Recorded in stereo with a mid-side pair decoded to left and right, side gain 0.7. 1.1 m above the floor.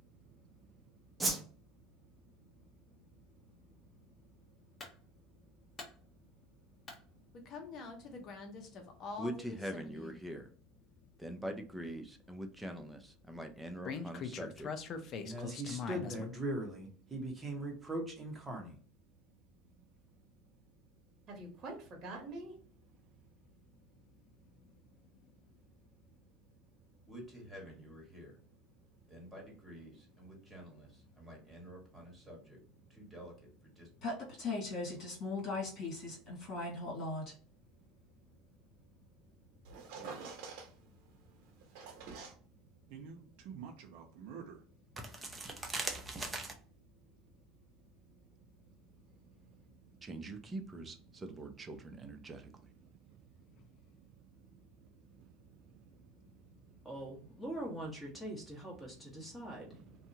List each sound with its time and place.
1.2 s a whoosh: 10° right, 0.7 m
4.8 s a clunk: 30° left, 1.1 m
7.3 s a woman speaking: 45° left, 0.9 m
9.2 s a man speaking: straight ahead, 0.5 m
13.8 s a man speaking: 45° left, 0.6 m
15.2 s a man speaking: 10° right, 1.1 m
21.3 s a woman speaking: 40° right, 1.0 m
27.1 s a man speaking: 5° right, 1.6 m
34.0 s a woman speaking: 50° left, 2.0 m
39.6 s a squeak: 70° right, 0.9 m
42.9 s a man speaking: 70° right, 0.6 m
45.0 s tearing paper: 15° right, 0.6 m
50.0 s a man speaking: 20° right, 0.6 m
56.9 s a woman speaking: 10° left, 1.4 m